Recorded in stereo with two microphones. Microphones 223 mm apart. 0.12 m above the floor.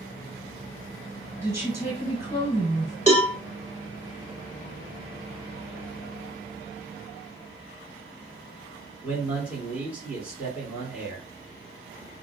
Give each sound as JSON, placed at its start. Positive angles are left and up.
{"t": 1.4, "sound": "a woman speaking", "side_deg": -15, "distance_m": 1.4}
{"t": 3.1, "sound": "a cowbell", "side_deg": -25, "distance_m": 0.7}
{"t": 9.0, "sound": "a man speaking", "side_deg": -5, "distance_m": 1.5}